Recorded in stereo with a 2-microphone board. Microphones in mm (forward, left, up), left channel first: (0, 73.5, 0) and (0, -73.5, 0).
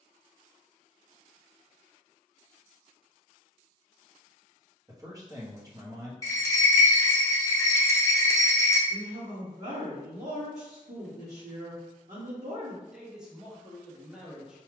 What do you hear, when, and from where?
4.9 s a man speaking: 25° right (ahead or behind), 1.0 m
6.2 s a bell: 20° left (ahead or behind), 0.7 m
8.9 s a woman speaking: 65° right (ahead or behind), 1.6 m
12.9 s a man speaking: 5° right (ahead or behind), 0.9 m